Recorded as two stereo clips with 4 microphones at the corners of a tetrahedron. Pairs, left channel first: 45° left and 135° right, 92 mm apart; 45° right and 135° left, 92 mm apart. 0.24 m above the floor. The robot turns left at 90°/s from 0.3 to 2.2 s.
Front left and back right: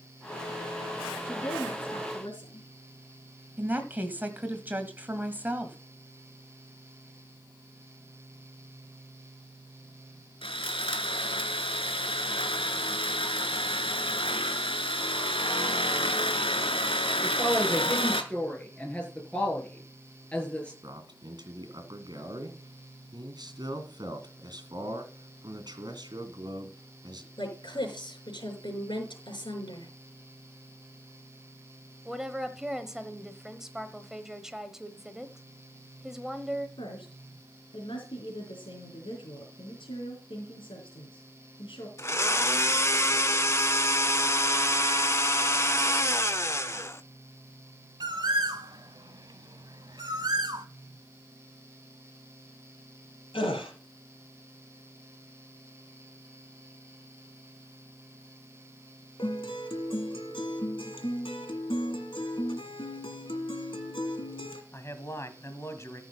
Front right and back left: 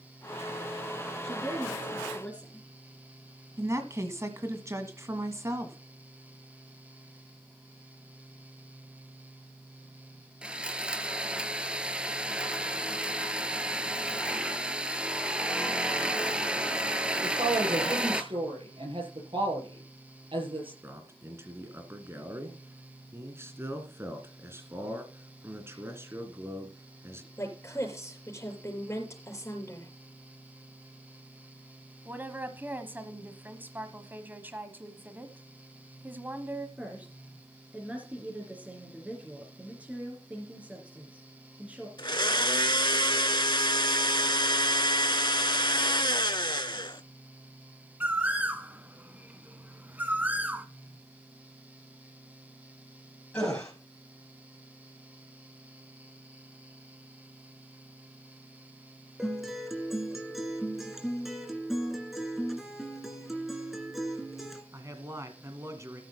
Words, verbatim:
She didn't expect to listen. In that case, I could have judged for myself. Follows a hidden story and has the quality as this dropped into the upper gallery. He still felt as far from the terrestrial globe as like cliffs which have been rent asunder. Whatever appearance of indifference Barkilphedro tried to exhibit, his wonder first, it must be either the same individual, immaterial thinking substance. In short. Ugh. I have life and luxury.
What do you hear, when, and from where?
1.2 s a woman speaking: 115° left, 3.5 m; by 2.7 s 30° left, 3.5 m
3.6 s a woman speaking: 165° left, 2.0 m
10.4 s sawing: 55° left, 1.2 m
17.2 s a woman speaking: 120° left, 6 m
20.8 s a man speaking: 165° right, 2.5 m
27.4 s a woman speaking: 15° left, 5 m
32.0 s a woman speaking: 145° left, 1.0 m
36.8 s a woman speaking: 60° left, 3.5 m
42.0 s a blender: 15° right, 0.6 m
48.0 s a bird: 160° right, 1.0 m
53.3 s a gasp: 30° left, 5 m
59.2 s a guitar: 45° left, 2.0 m
64.7 s a man speaking: 95° left, 1.5 m